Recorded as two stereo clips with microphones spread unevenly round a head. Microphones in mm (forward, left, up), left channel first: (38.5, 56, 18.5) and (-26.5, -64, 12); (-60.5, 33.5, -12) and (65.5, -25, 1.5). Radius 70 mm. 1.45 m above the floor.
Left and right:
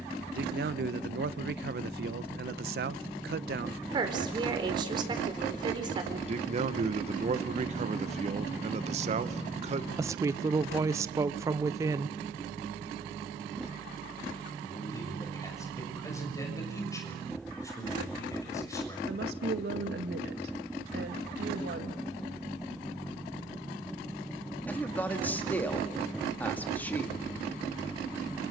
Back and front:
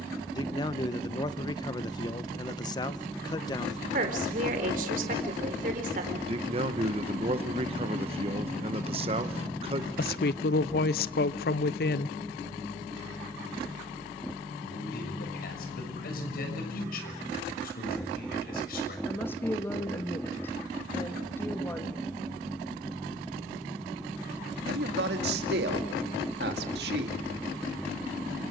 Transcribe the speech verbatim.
Dig down during that the North will recover the field, and that the South cut down. First, we are aged respectively thirty-seven. Dig down during that the North will recover the field, and that the South cut. A sweet little voice spoke from within. The past, the present, and the future. I must be alone a minute. Oh, dear one. Have you got it still? Asked she.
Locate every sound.
0.3 s a man speaking: 140° right, 0.8 m
3.9 s a woman speaking: 60° right, 4 m
6.3 s a man speaking: 75° right, 1.6 m
10.0 s a woman speaking: 170° left, 0.7 m
14.6 s a man speaking: 130° left, 7 m
19.1 s a woman speaking: 130° right, 2.5 m
24.7 s a man speaking: 15° right, 2.5 m